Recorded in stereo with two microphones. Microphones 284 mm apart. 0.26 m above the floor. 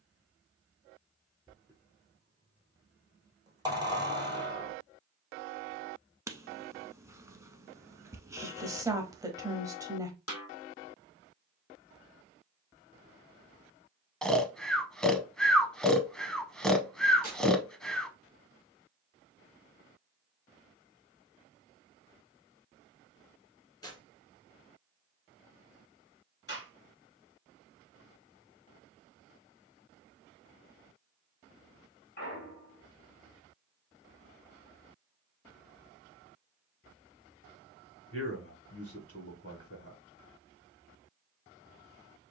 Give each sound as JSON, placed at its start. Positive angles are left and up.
{"t": 1.5, "sound": "a squeak", "side_deg": -15, "distance_m": 1.5}
{"t": 6.3, "sound": "writing", "side_deg": -10, "distance_m": 0.7}
{"t": 8.4, "sound": "a woman speaking", "side_deg": -10, "distance_m": 0.9}
{"t": 10.3, "sound": "a snare drum", "side_deg": 55, "distance_m": 1.7}
{"t": 14.2, "sound": "snoring", "side_deg": 0, "distance_m": 0.6}
{"t": 17.2, "sound": "tearing paper", "side_deg": 35, "distance_m": 2.5}
{"t": 23.8, "sound": "tearing paper", "side_deg": 15, "distance_m": 2.5}
{"t": 26.5, "sound": "a gunshot", "side_deg": 40, "distance_m": 2.5}
{"t": 32.2, "sound": "a clunk", "side_deg": 40, "distance_m": 1.4}
{"t": 38.1, "sound": "a man speaking", "side_deg": 45, "distance_m": 2.0}